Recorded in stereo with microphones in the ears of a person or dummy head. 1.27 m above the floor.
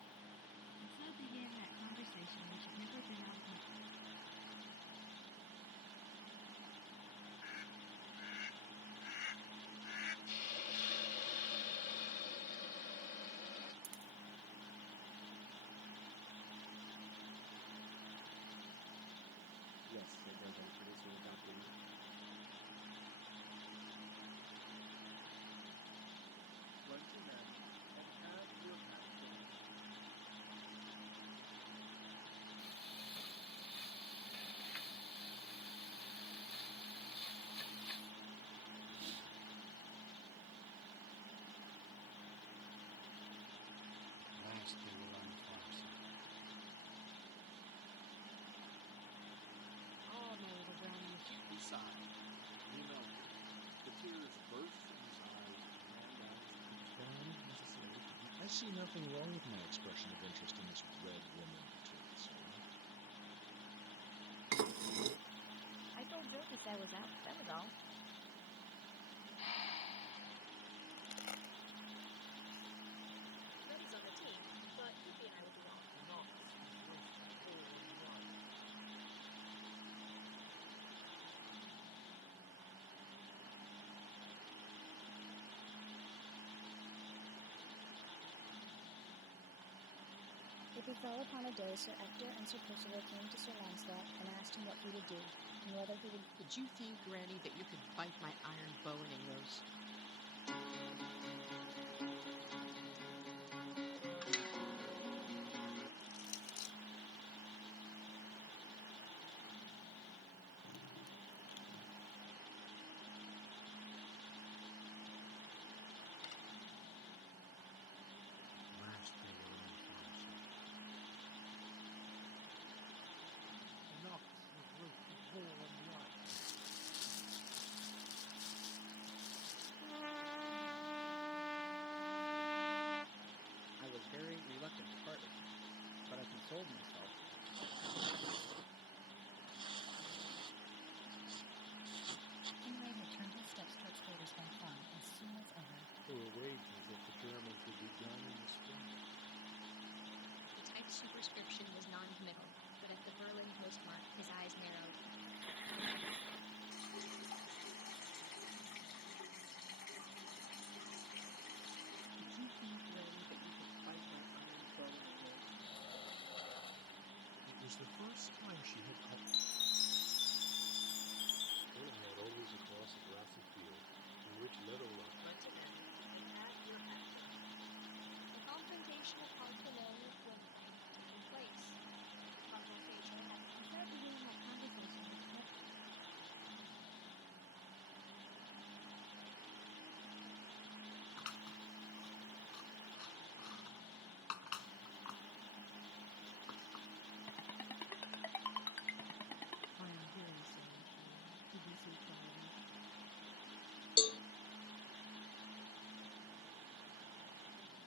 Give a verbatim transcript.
And so began that conversation which had never been out of my Yes, it does. I'm producing a document. Run to them and have your passport. Last they will unfasten. Oh, my little brownie. Inside, he melted. The tears burst from his eyes and ran down his cheeks. Down, Missus Slade. I see nothing wrong with my expression of interest in this red woman between us. I told Dorcas I was out. That was all. Reddy's on the team, but Hippie and I would be wrong. Not with all one. It befell upon a day Sir Ector and Sir Percival came to Sir Lancelot and asked him what he would do, and whether he would... Did you think, Granny, that you could bite my iron bow and arrows? Last they will unfasten. Enough with roasted whole and white. I was very reluctant to part with him, but I consoled myself. Henry had turned his steps towards Gathersbank Farm as soon as ever. They were waging as if the Germans would be done in the spring. The type superscription was non-committal, but at the Berlin postmark, his eyes narrowed. Did you think, Granny, that you could fight my iron bow and arrows? It was the first time she had cut. One had always across a grassy field, in which meadow left. Run to them and have your passport. The confrontation of Hardcalone would take place. Consultation had instead of beginning that conversation with him. I am very sorry. Did you say sorry?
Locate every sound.
0.8 s a woman speaking: 40° left (ahead or behind)
7.4 s a scream: 50° left (ahead or behind)
10.3 s a hiss: 40° left (ahead or behind)
13.8 s a dropped coin: 60° right (ahead or behind)
19.9 s a man speaking: 65° right (ahead or behind)
26.9 s a woman speaking: 80° right
32.6 s frying: centre (ahead or behind)
38.8 s a whoosh: 40° right (ahead or behind)
44.2 s a man speaking: 55° right (ahead or behind)
50.1 s a woman speaking: 35° right (ahead or behind)
51.5 s a man speaking: 50° right (ahead or behind)
56.7 s a man speaking: 65° right (ahead or behind)
58.4 s a man speaking: 35° right (ahead or behind)
64.5 s dishes clattering: 75° right (ahead or behind)
66.0 s a woman speaking: 10° left (ahead or behind)
69.4 s breathing: 25° left (ahead or behind)
70.8 s a crack: 40° left (ahead or behind)
73.7 s a woman speaking: 60° left (ahead or behind)
75.9 s a man speaking: 60° left (ahead or behind)
90.8 s a woman speaking: 25° right (ahead or behind)
96.4 s a man speaking: 5° left (ahead or behind)
100.5 s a guitar: 5° left (ahead or behind)
106.0 s crushing: 85° left
110.6 s dripping: 80° left
116.2 s a camera shutter: 35° left (ahead or behind)
118.5 s a man speaking: 80° left
123.9 s a man speaking: 25° right (ahead or behind)
126.2 s crumpling: 65° left (ahead or behind)
129.8 s a trumpet: centre (ahead or behind)
133.8 s a man speaking: 10° right (ahead or behind)
137.3 s tearing paper: 25° right (ahead or behind)
142.6 s a woman speaking: 10° right (ahead or behind)
146.1 s a man speaking: 10° left (ahead or behind)
150.6 s a woman speaking: 75° left (ahead or behind)
155.2 s tearing paper: 15° right (ahead or behind)
156.7 s dripping: 55° left (ahead or behind)
162.2 s a man speaking: 55° right (ahead or behind)
165.6 s a sliding door: 25° left (ahead or behind)
167.5 s a man speaking: 80° right
169.3 s a chime: 55° left (ahead or behind)
171.8 s a man speaking: 35° right (ahead or behind)
175.2 s a woman speaking: 85° left
178.3 s a woman speaking: 70° left (ahead or behind)
183.6 s a woman speaking: 80° right
191.2 s scissors: 80° left
197.3 s a ringtone: 5° left (ahead or behind)
199.8 s a woman speaking: 60° left (ahead or behind)
204.0 s a cowbell: 25° left (ahead or behind)